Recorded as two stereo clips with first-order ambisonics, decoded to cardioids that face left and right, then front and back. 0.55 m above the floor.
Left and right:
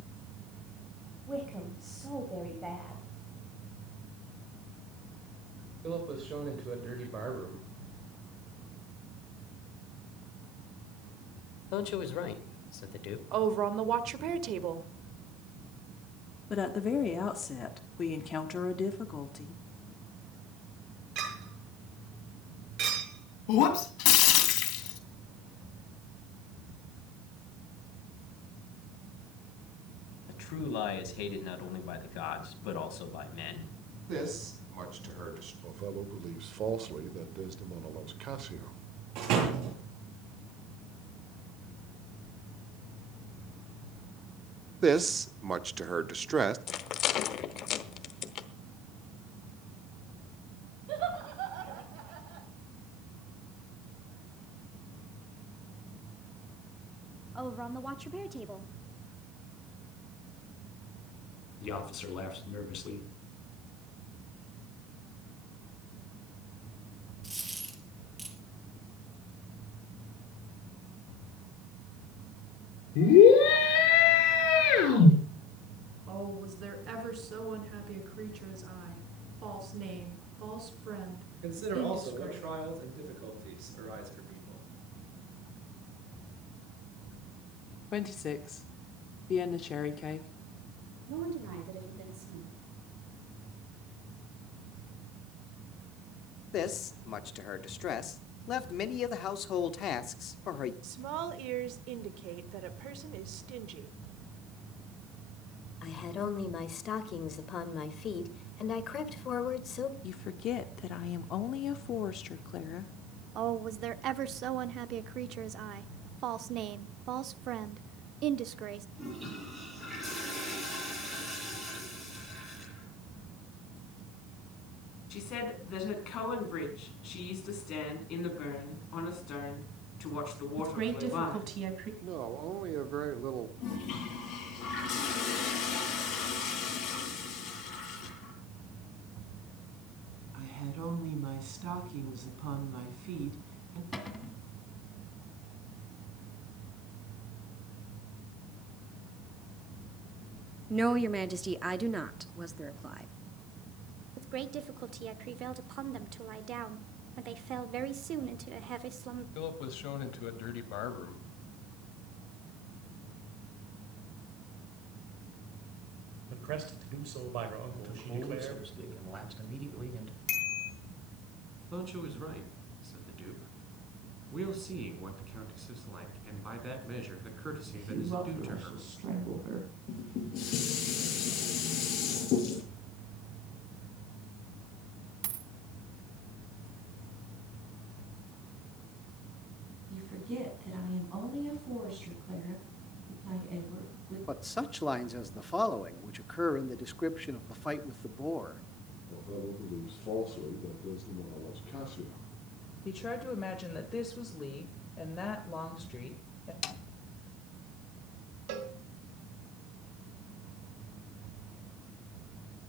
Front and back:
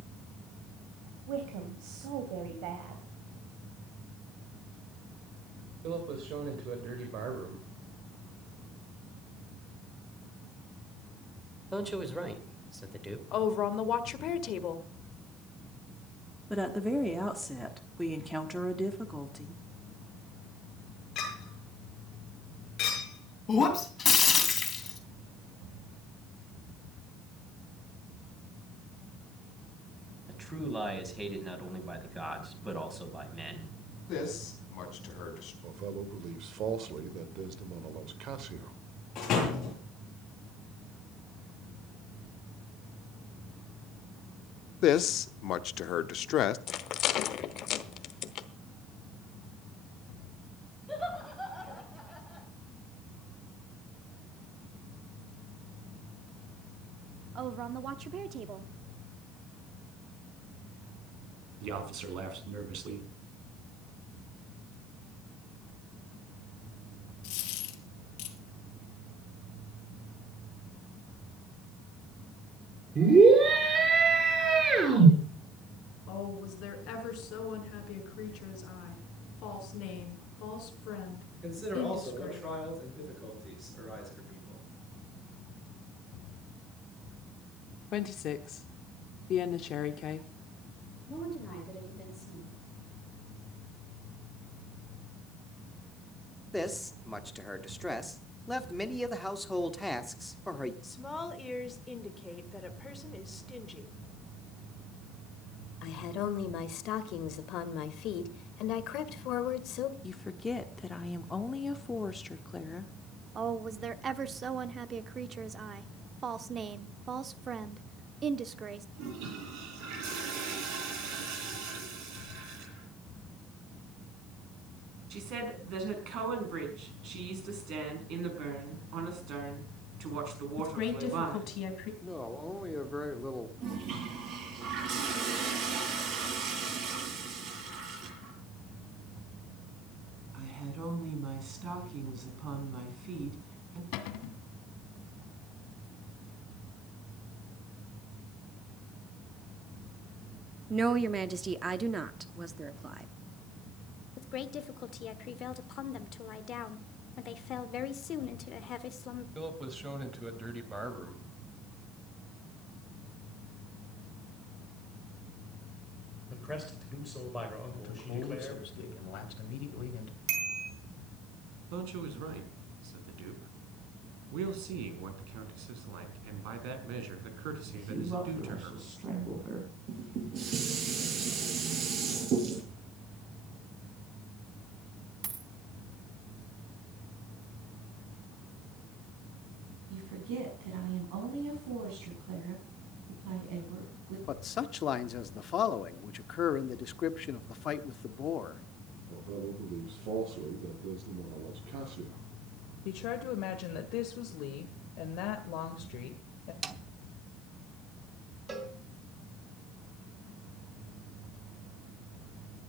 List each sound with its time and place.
1.3 s a woman speaking: 175° right, 3 m
5.8 s a man speaking: 150° right, 3 m
11.7 s a man speaking: 95° left, 2.5 m
13.3 s a woman speaking: 45° right, 1.6 m
16.5 s a woman speaking: 95° left, 1.3 m
21.1 s a clink: 50° right, 8 m
23.5 s breaking glass: 70° left, 2.5 m
30.3 s a man speaking: 100° left, 3.5 m
34.1 s a man speaking: 50° right, 4.5 m
35.6 s a man speaking: 140° right, 2 m
39.1 s a door slam: 55° right, 8 m
44.8 s a man speaking: 25° right, 0.9 m
46.7 s a rattle: 45° left, 0.9 m
50.9 s laughter: 90° right, 4 m
57.4 s a woman speaking: straight behind, 0.8 m
61.6 s a man speaking: 145° left, 4.5 m
67.2 s a dropped coin: 5° right, 3 m
73.0 s a scream: 115° left, 7 m
76.1 s a woman speaking: 40° right, 5.5 m
81.4 s a man speaking: 100° right, 9 m
87.9 s a woman speaking: 40° left, 1.0 m
91.1 s a woman speaking: 90° right, 9.5 m
96.5 s a man speaking: 85° left, 1.2 m
100.8 s a woman speaking: 80° right, 1.5 m
105.8 s a woman speaking: 35° left, 1.8 m
110.0 s a woman speaking: 70° left, 0.9 m
113.3 s a woman speaking: 120° right, 0.9 m
119.0 s a toilet flushing: 170° right, 9 m
125.1 s a woman speaking: 140° left, 6.5 m
130.6 s a woman speaking: 45° right, 4 m
132.0 s a man speaking: 80° right, 1.5 m
133.6 s a toilet flushing: 140° left, 7 m
140.3 s a woman speaking: 120° right, 4.5 m
143.9 s a cupboard door: 5° left, 2.0 m
150.7 s a woman speaking: 155° right, 0.8 m
154.2 s a woman speaking: 45° right, 1.2 m
159.3 s a man speaking: 105° left, 3 m
166.3 s a man speaking: 85° right, 3 m
167.7 s a man speaking: 20° right, 3 m
170.3 s a bicycle bell: 150° left, 4 m
171.7 s a man speaking: 165° right, 4.5 m
177.7 s a woman speaking: 125° right, 5 m
179.9 s dishes clattering: 135° left, 7 m
185.2 s a dropped coin: 115° right, 1.2 m
189.9 s a woman speaking: 165° right, 5.5 m
194.3 s a man speaking: 15° left, 1.0 m
199.1 s a man speaking: 155° left, 8.5 m
202.8 s a woman speaking: 20° left, 1.7 m
206.6 s a snare drum: 115° left, 0.9 m
208.5 s a cowbell: 105° right, 1.6 m